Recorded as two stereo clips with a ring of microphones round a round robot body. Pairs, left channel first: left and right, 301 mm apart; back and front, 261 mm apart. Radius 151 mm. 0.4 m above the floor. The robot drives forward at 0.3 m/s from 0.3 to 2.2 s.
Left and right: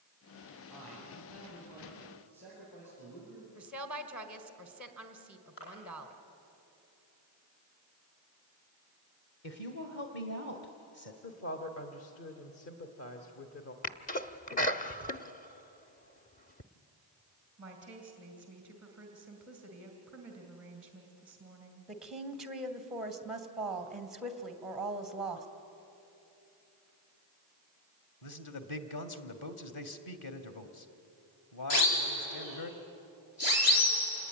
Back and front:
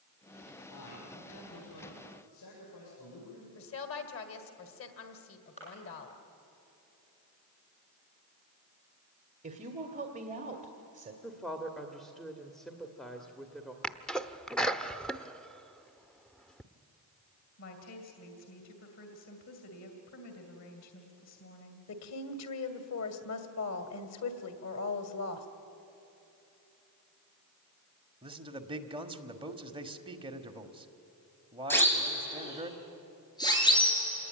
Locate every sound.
0.7 s a man speaking: 175° left, 8 m
3.5 s a woman speaking: 175° right, 2 m
5.6 s a splash: 115° left, 7.5 m
9.4 s a woman speaking: 55° left, 1.7 m
11.2 s a woman speaking: 90° left, 1.6 m
13.8 s a sneeze: 95° left, 0.8 m
17.6 s a woman speaking: 175° right, 2.5 m
21.9 s a woman speaking: straight behind, 1.9 m
28.2 s a man speaking: 70° left, 1.9 m
31.7 s a siren: 100° left, 8.5 m; by 34.0 s 110° left, 7 m